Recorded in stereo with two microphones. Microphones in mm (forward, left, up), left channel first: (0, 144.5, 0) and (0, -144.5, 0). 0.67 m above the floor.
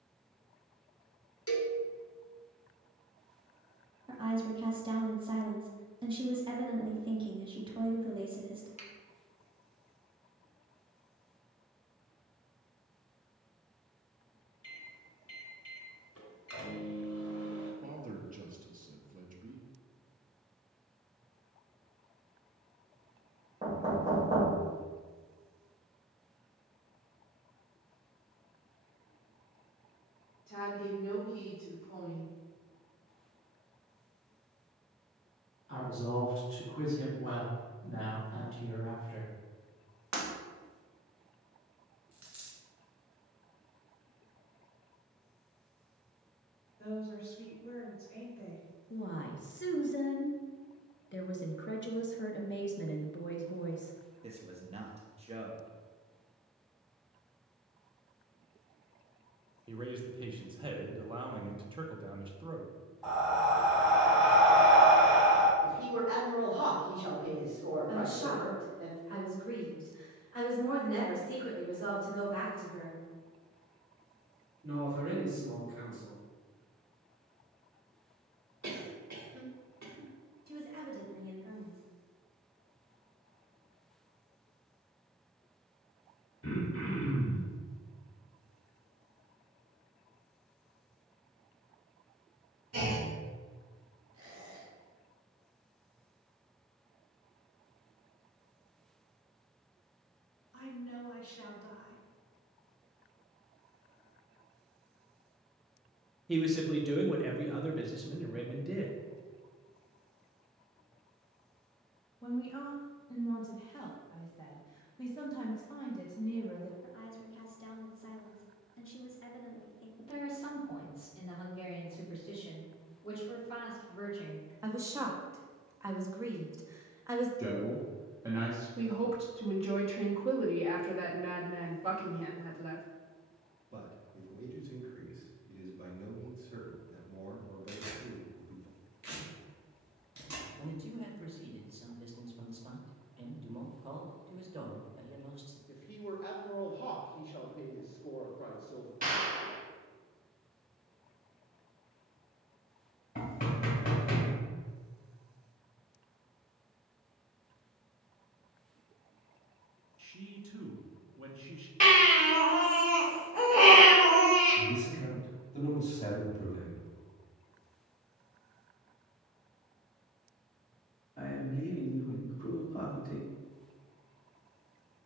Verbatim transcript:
Her eyes were cast down in silence, and she was evidently thinking as she toyed with the lace of his... Father Justice, said Fledgeby. Todd gave no heed to the pony. I resolved to quiz him well, now and hereafter. Those are sweet words, ain't they? Why, Susan! There was incredulous, hurt amazement in the boy's voice. This was not Joe. He raised the patient's head, allowing it to trickle down his throat. If he were Admiral Hawke, he shall pay his score. I was shocked. That... I was grieved. I was more than ever secretly resolved to go back to her. Norther Inn's small council. She was evidently in earnest. I know I shall die. He was simply doing what every other businessman in Raymond did. When we are in want of help, I said, we sometimes find it nearer than... Her eyes were cast down in silence, and she was evidently thinking. There are some points in the Hungarian superstition which were fast verging. I was shocked. I was grieved. I was... Devil. A nice... We hoped to enjoy tranquility after that madman Buckingham had left. But if wages increase, it is by no means certain that more or better food will be... When the two had proceeded some distance from the spot, M. Dumont called to his daughter that he had lost... If he were Admiral Hawke, he shall pay his score, cried Sylvan. She, too, when she... Sh In this account, the number seven prevailed. I am leaving you in cruel poverty.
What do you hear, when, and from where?
1.5 s a cowbell: 55° left (ahead or behind), 0.9 m
4.1 s a woman speaking: 15° right (ahead or behind), 1.0 m
8.8 s a finger snap: 25° left (ahead or behind), 0.8 m
14.6 s a microwave: 55° left (ahead or behind), 1.0 m
17.8 s a man speaking: 30° right (ahead or behind), 0.6 m
23.6 s knocking: 25° right (ahead or behind), 1.9 m
30.5 s a woman speaking: 35° left (ahead or behind), 1.2 m
35.7 s a woman speaking: 45° left (ahead or behind), 1.4 m
40.1 s breaking glass: 70° right (ahead or behind), 1.1 m
42.1 s a dropped coin: 70° right (ahead or behind), 1.5 m
46.8 s a woman speaking: 35° left (ahead or behind), 1.8 m
48.9 s a woman speaking: 40° left (ahead or behind), 0.6 m
54.2 s a man speaking: 20° right (ahead or behind), 0.5 m
59.7 s a man speaking: 15° right (ahead or behind), 0.6 m
63.0 s breathing: centre (ahead or behind), 1.1 m
65.6 s a man speaking: 55° right (ahead or behind), 1.4 m
67.9 s a woman speaking: 30° left (ahead or behind), 1.7 m
74.6 s a man speaking: 40° right (ahead or behind), 1.7 m
78.6 s a cough: 65° right (ahead or behind), 1.3 m
80.5 s a woman speaking: 35° right (ahead or behind), 1.3 m
86.4 s throat clearing: 50° left (ahead or behind), 0.9 m
92.7 s a clunk: 55° right (ahead or behind), 1.5 m
94.1 s a squeak: 80° right, 1.8 m
100.5 s a woman speaking: 50° left (ahead or behind), 1.0 m
106.3 s a man speaking: centre (ahead or behind), 0.6 m
112.2 s a woman speaking: 15° left (ahead or behind), 0.8 m
116.8 s a woman speaking: 45° left (ahead or behind), 0.9 m
120.0 s a woman speaking: 20° left (ahead or behind), 1.6 m
124.6 s a woman speaking: 10° right (ahead or behind), 0.6 m
127.4 s a man speaking: 10° right (ahead or behind), 0.8 m
128.8 s a woman speaking: 20° right (ahead or behind), 1.0 m
133.7 s a man speaking: 30° right (ahead or behind), 1.0 m
137.7 s tearing paper: 70° right (ahead or behind), 1.5 m
140.6 s a man speaking: 20° right (ahead or behind), 0.9 m
145.7 s a man speaking: 35° left (ahead or behind), 0.8 m
149.0 s a clap: 30° right (ahead or behind), 1.0 m
153.2 s knocking: 30° left (ahead or behind), 1.7 m
160.0 s a man speaking: 50° right (ahead or behind), 0.8 m
161.8 s a baby crying: 25° left (ahead or behind), 1.4 m
164.6 s a man speaking: 25° left (ahead or behind), 1.2 m
171.2 s a man speaking: 30° left (ahead or behind), 1.3 m